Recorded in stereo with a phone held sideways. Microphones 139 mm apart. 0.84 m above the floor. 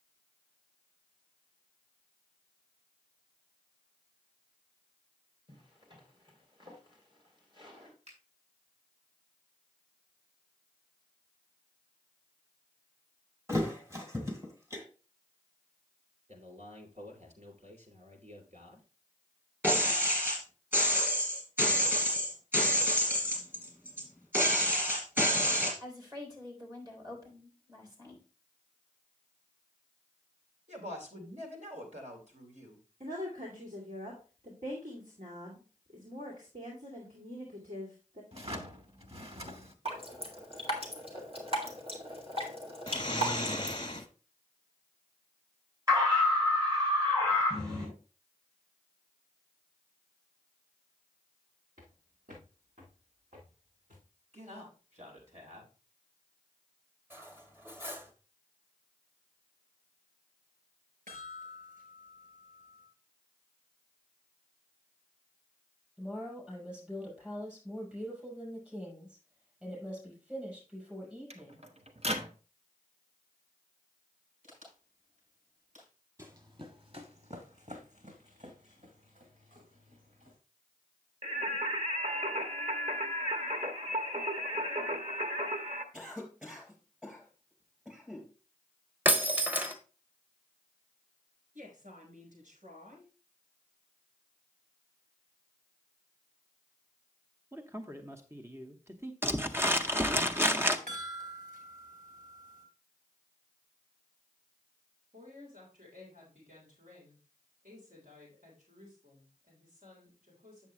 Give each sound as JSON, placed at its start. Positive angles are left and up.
{"t": 5.5, "sound": "a zipper", "side_deg": -35, "distance_m": 2.5}
{"t": 8.1, "sound": "a finger snap", "side_deg": -55, "distance_m": 4.5}
{"t": 13.5, "sound": "a thud", "side_deg": -20, "distance_m": 2.0}
{"t": 16.3, "sound": "a man speaking", "side_deg": -60, "distance_m": 3.0}
{"t": 19.6, "sound": "breaking glass", "side_deg": -15, "distance_m": 3.5}
{"t": 25.8, "sound": "a woman speaking", "side_deg": -30, "distance_m": 3.5}
{"t": 30.7, "sound": "a woman speaking", "side_deg": -60, "distance_m": 3.0}
{"t": 33.0, "sound": "a woman speaking", "side_deg": -70, "distance_m": 2.5}
{"t": 38.3, "sound": "a drawer", "side_deg": -45, "distance_m": 1.1}
{"t": 39.9, "sound": "dripping", "side_deg": -45, "distance_m": 2.0}
{"t": 42.9, "sound": "snoring", "side_deg": 35, "distance_m": 1.0}
{"t": 45.9, "sound": "a scream", "side_deg": -25, "distance_m": 7.5}
{"t": 51.8, "sound": "footsteps", "side_deg": -70, "distance_m": 3.0}
{"t": 54.3, "sound": "a man speaking", "side_deg": -60, "distance_m": 4.5}
{"t": 57.1, "sound": "cutlery clinking", "side_deg": -15, "distance_m": 1.8}
{"t": 61.1, "sound": "a chime", "side_deg": -85, "distance_m": 6.0}
{"t": 66.0, "sound": "a woman speaking", "side_deg": -10, "distance_m": 6.0}
{"t": 71.3, "sound": "a microwave", "side_deg": -50, "distance_m": 1.0}
{"t": 74.4, "sound": "a crack", "side_deg": -80, "distance_m": 6.0}
{"t": 76.2, "sound": "running footsteps", "side_deg": -20, "distance_m": 1.1}
{"t": 81.2, "sound": "singing", "side_deg": -55, "distance_m": 0.9}
{"t": 85.9, "sound": "a cough", "side_deg": -10, "distance_m": 4.0}
{"t": 89.0, "sound": "breaking glass", "side_deg": -15, "distance_m": 1.1}
{"t": 91.5, "sound": "a woman speaking", "side_deg": -70, "distance_m": 5.0}
{"t": 97.5, "sound": "a man speaking", "side_deg": -20, "distance_m": 0.9}
{"t": 99.2, "sound": "crumpling", "side_deg": -15, "distance_m": 0.7}
{"t": 100.9, "sound": "a chime", "side_deg": -85, "distance_m": 2.0}
{"t": 105.1, "sound": "a woman speaking", "side_deg": -70, "distance_m": 3.5}